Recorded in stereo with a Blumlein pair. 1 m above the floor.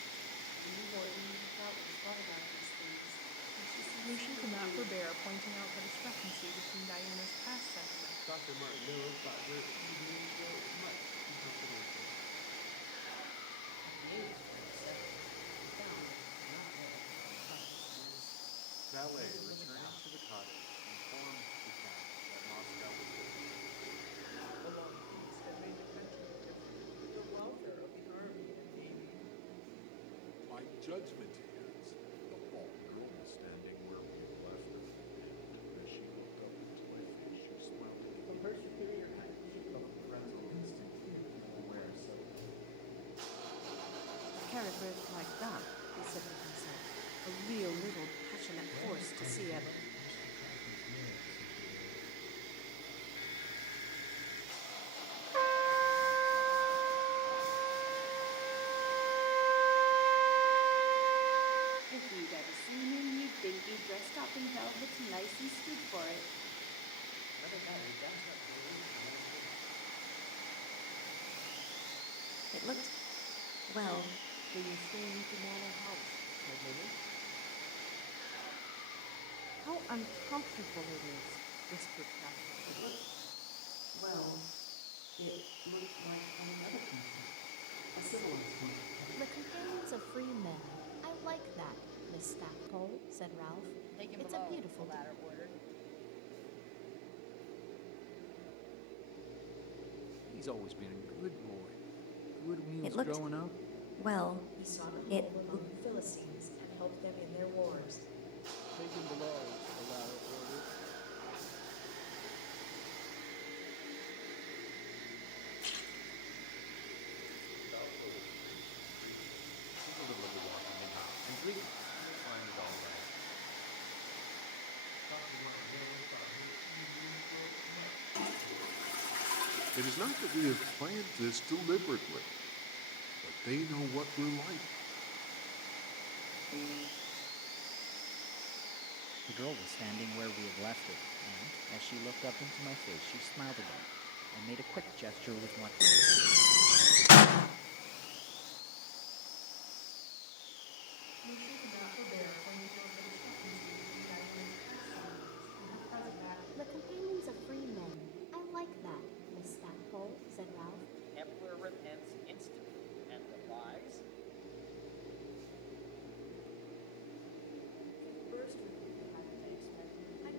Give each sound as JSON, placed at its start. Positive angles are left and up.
{"t": 0.6, "sound": "a woman speaking", "azimuth_deg": 45, "distance_m": 3.0}
{"t": 4.0, "sound": "a woman speaking", "azimuth_deg": 10, "distance_m": 1.3}
{"t": 8.3, "sound": "a man speaking", "azimuth_deg": 35, "distance_m": 2.5}
{"t": 13.8, "sound": "a man speaking", "azimuth_deg": 65, "distance_m": 3.5}
{"t": 18.9, "sound": "a man speaking", "azimuth_deg": 45, "distance_m": 2.5}
{"t": 24.6, "sound": "a woman speaking", "azimuth_deg": 50, "distance_m": 4.0}
{"t": 30.4, "sound": "a man speaking", "azimuth_deg": 5, "distance_m": 2.0}
{"t": 32.8, "sound": "a man speaking", "azimuth_deg": 65, "distance_m": 0.8}
{"t": 38.3, "sound": "a man speaking", "azimuth_deg": 60, "distance_m": 3.5}
{"t": 39.7, "sound": "a man speaking", "azimuth_deg": 50, "distance_m": 4.5}
{"t": 42.4, "sound": "a pop", "azimuth_deg": 65, "distance_m": 2.5}
{"t": 44.4, "sound": "a woman speaking", "azimuth_deg": 0, "distance_m": 1.6}
{"t": 48.7, "sound": "a man speaking", "azimuth_deg": 45, "distance_m": 4.0}
{"t": 53.1, "sound": "an alarm", "azimuth_deg": 60, "distance_m": 3.5}
{"t": 55.3, "sound": "a trumpet", "azimuth_deg": -30, "distance_m": 0.7}
{"t": 61.9, "sound": "a woman speaking", "azimuth_deg": 15, "distance_m": 2.5}
{"t": 67.4, "sound": "a man speaking", "azimuth_deg": 50, "distance_m": 3.5}
{"t": 72.5, "sound": "a woman speaking", "azimuth_deg": 35, "distance_m": 2.5}
{"t": 74.5, "sound": "a woman speaking", "azimuth_deg": -15, "distance_m": 1.3}
{"t": 79.7, "sound": "a woman speaking", "azimuth_deg": 0, "distance_m": 0.9}
{"t": 82.7, "sound": "a woman speaking", "azimuth_deg": 60, "distance_m": 2.5}
{"t": 89.2, "sound": "a woman speaking", "azimuth_deg": -50, "distance_m": 0.8}
{"t": 94.0, "sound": "a woman speaking", "azimuth_deg": -35, "distance_m": 1.2}
{"t": 100.3, "sound": "a man speaking", "azimuth_deg": 20, "distance_m": 0.9}
{"t": 102.8, "sound": "a woman speaking", "azimuth_deg": 35, "distance_m": 1.4}
{"t": 104.6, "sound": "a woman speaking", "azimuth_deg": 60, "distance_m": 4.0}
{"t": 108.8, "sound": "a woman speaking", "azimuth_deg": -30, "distance_m": 0.5}
{"t": 115.6, "sound": "a splash", "azimuth_deg": 45, "distance_m": 2.0}
{"t": 117.6, "sound": "a man speaking", "azimuth_deg": 70, "distance_m": 4.5}
{"t": 119.9, "sound": "a man speaking", "azimuth_deg": 50, "distance_m": 1.8}
{"t": 125.1, "sound": "a man speaking", "azimuth_deg": 65, "distance_m": 4.0}
{"t": 128.2, "sound": "a toilet flushing", "azimuth_deg": 55, "distance_m": 3.0}
{"t": 129.8, "sound": "a man speaking", "azimuth_deg": -10, "distance_m": 1.3}
{"t": 136.5, "sound": "a piano", "azimuth_deg": 15, "distance_m": 1.4}
{"t": 139.3, "sound": "a man speaking", "azimuth_deg": -20, "distance_m": 0.5}
{"t": 145.8, "sound": "a door slam", "azimuth_deg": 60, "distance_m": 0.6}
{"t": 151.2, "sound": "a woman speaking", "azimuth_deg": 65, "distance_m": 3.5}
{"t": 156.6, "sound": "a woman speaking", "azimuth_deg": -10, "distance_m": 1.7}
{"t": 161.2, "sound": "a man speaking", "azimuth_deg": -20, "distance_m": 2.0}
{"t": 168.0, "sound": "a woman speaking", "azimuth_deg": 55, "distance_m": 3.0}